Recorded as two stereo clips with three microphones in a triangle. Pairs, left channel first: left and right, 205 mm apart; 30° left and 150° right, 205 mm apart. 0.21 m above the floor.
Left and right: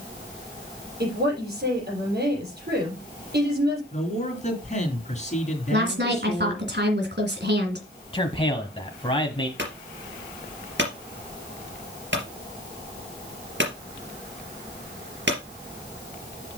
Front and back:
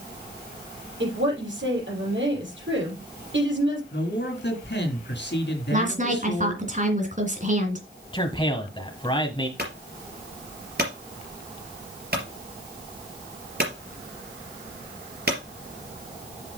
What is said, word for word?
If what you say of Aimé is true, it is most... The War of the Pen proceeded then. Last night I thought the time was close at hand. Turn pale at that, for I have made...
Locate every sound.
1.0 s a woman speaking: 125° right, 5.5 m
3.9 s a man speaking: 45° left, 3 m
5.7 s a woman speaking: 105° right, 2.5 m
8.1 s a man speaking: 65° left, 1.2 m
9.6 s a clunk: 115° right, 3.5 m